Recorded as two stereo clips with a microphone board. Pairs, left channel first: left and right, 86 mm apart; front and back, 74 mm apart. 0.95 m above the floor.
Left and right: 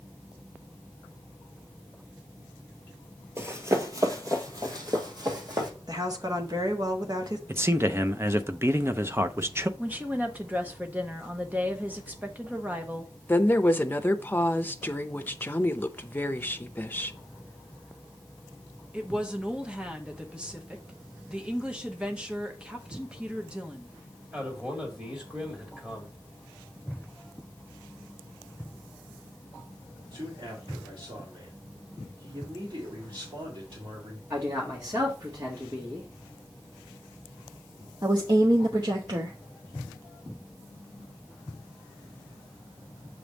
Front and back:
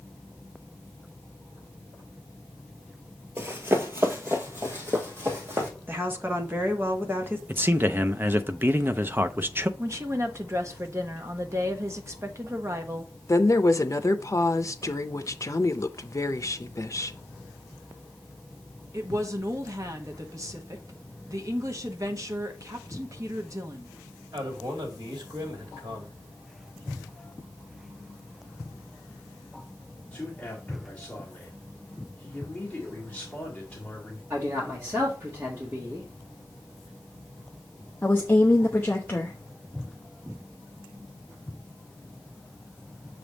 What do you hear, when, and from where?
3.4 s running footsteps: 140° right, 1.3 m; by 5.7 s 125° right, 3 m
5.9 s a woman speaking: 125° right, 1.0 m
7.5 s a man speaking: 135° right, 0.5 m
9.8 s a woman speaking: 155° right, 0.9 m
13.3 s a woman speaking: 25° left, 0.6 m
18.9 s a woman speaking: 165° right, 1.0 m
24.3 s a man speaking: 160° right, 1.9 m
30.1 s a man speaking: 70° right, 1.8 m
34.3 s a man speaking: 125° right, 2 m
38.0 s a woman speaking: 60° right, 0.7 m